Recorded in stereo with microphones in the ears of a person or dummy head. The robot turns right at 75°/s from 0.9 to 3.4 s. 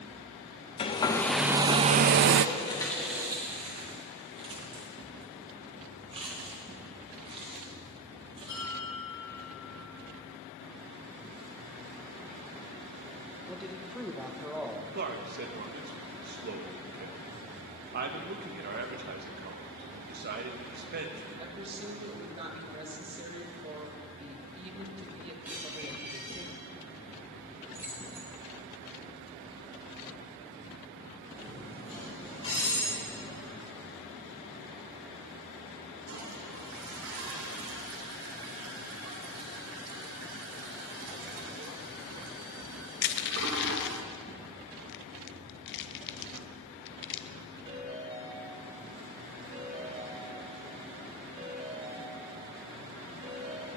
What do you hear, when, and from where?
0.8 s a hair dryer: 150° left, 0.7 m; by 2.5 s 95° right, 0.7 m
2.5 s chewing: 35° left (ahead or behind), 1.9 m; by 8.7 s 30° right (ahead or behind), 1.9 m
8.5 s a bell: 60° left (ahead or behind), 5.5 m
13.5 s a man speaking: 5° right (ahead or behind), 1.5 m
14.9 s a man speaking: 50° right (ahead or behind), 1.2 m
21.4 s a woman speaking: 35° right (ahead or behind), 2 m
25.4 s dishes clattering: 10° right (ahead or behind), 4.5 m
27.8 s keys jangling: 10° right (ahead or behind), 1.1 m
31.3 s cutlery clinking: 30° left (ahead or behind), 7.5 m
36.1 s a toilet flushing: 65° right (ahead or behind), 2.5 m
43.0 s crushing: 55° left (ahead or behind), 0.9 m
47.6 s a ringtone: 30° right (ahead or behind), 5 m